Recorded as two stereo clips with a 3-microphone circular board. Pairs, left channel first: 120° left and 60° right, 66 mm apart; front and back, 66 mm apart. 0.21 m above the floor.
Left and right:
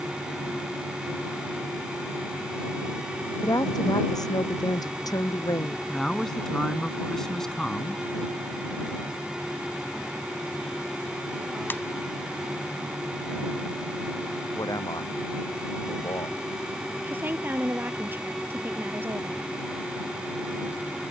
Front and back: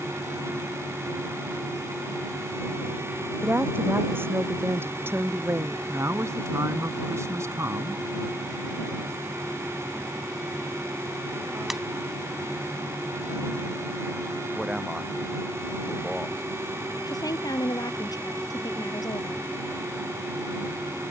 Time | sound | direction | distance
3.4 | a woman speaking | 125° left | ?
5.9 | a man speaking | 160° right | ?
11.7 | a ringtone | 100° left | ?
14.6 | a man speaking | 105° left | ?
17.1 | a woman speaking | straight ahead | ?